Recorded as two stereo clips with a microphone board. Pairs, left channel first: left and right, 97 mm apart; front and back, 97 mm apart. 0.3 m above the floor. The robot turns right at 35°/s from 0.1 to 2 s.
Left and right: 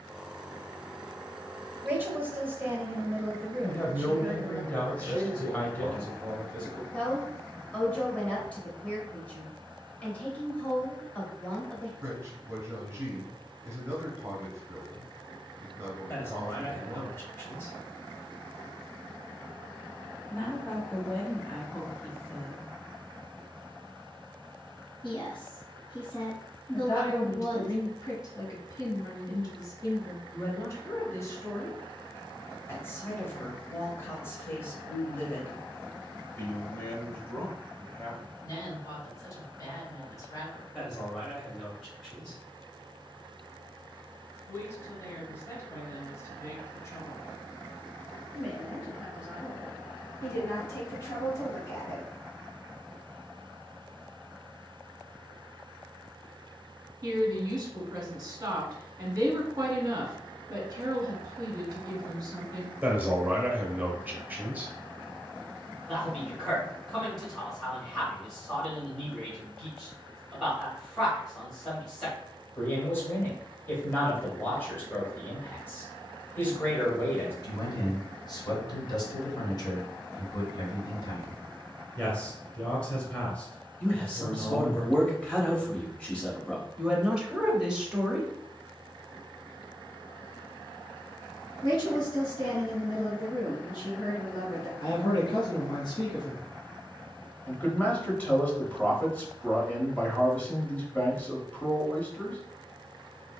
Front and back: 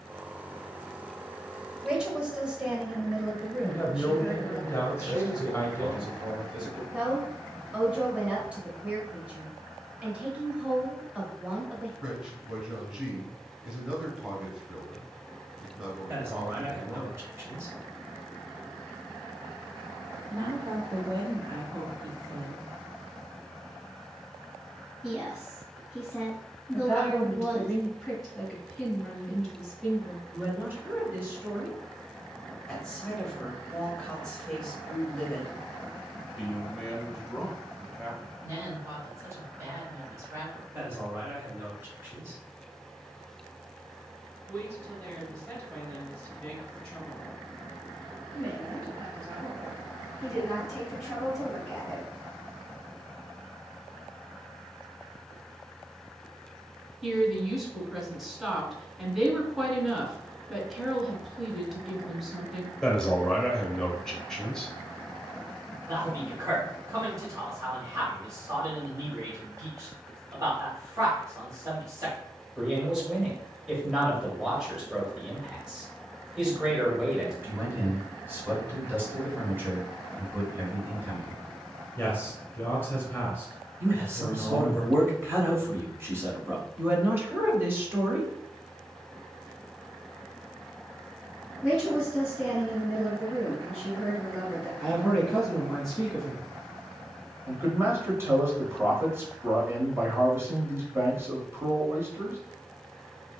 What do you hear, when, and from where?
1.8 s a woman speaking: 125° right, 0.9 m; by 4.6 s 115° right, 0.9 m
3.6 s a woman speaking: 35° left, 1.0 m
5.0 s a man speaking: 135° right, 1.2 m
6.9 s a woman speaking: 135° left, 0.9 m
12.0 s a man speaking: 110° right, 1.1 m
16.1 s a man speaking: 135° left, 1.2 m
20.3 s a woman speaking: 150° left, 1.7 m
25.0 s a woman speaking: 95° left, 1.5 m
26.7 s a woman speaking: 95° left, 1.8 m
30.3 s a woman speaking: 125° left, 1.7 m
32.7 s a woman speaking: 75° left, 1.1 m
36.4 s a man speaking: 105° left, 1.1 m
38.4 s a woman speaking: 130° left, 2 m
40.7 s a man speaking: 170° left, 1.6 m
44.5 s a woman speaking: 70° left, 1.3 m
48.3 s a woman speaking: 175° right, 1.4 m
50.2 s a woman speaking: 85° left, 1.6 m
57.0 s a woman speaking: 105° right, 1.1 m
62.8 s a man speaking: 75° right, 0.9 m
65.9 s a man speaking: 175° left, 1.8 m
72.6 s a man speaking: 110° left, 1.3 m
77.4 s a man speaking: 120° left, 1.9 m
82.0 s a man speaking: 35° left, 1.4 m
83.8 s a man speaking: 155° left, 1.2 m
86.8 s a woman speaking: 160° right, 1.0 m
91.6 s a woman speaking: 95° left, 1.8 m
94.8 s a man speaking: 85° left, 1.5 m
97.5 s a man speaking: 150° left, 1.2 m